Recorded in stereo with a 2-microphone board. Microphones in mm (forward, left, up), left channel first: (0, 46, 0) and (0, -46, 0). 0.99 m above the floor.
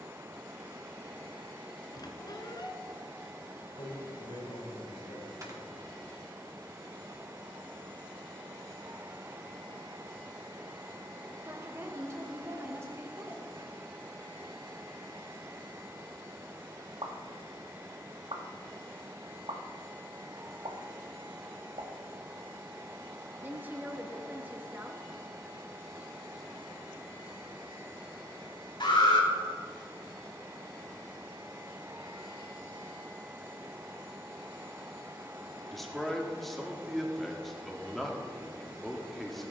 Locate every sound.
1.9 s a squeak: 45° left (ahead or behind), 1.3 m
3.7 s a man speaking: 80° left, 5 m
5.4 s snoring: 35° right (ahead or behind), 2 m
11.4 s a woman speaking: 30° right (ahead or behind), 2.5 m
17.0 s a pop: 85° right, 1.1 m
23.4 s a woman speaking: 20° right (ahead or behind), 1.4 m
28.8 s an alarm: 60° left (ahead or behind), 5 m
35.7 s a man speaking: centre (ahead or behind), 1.8 m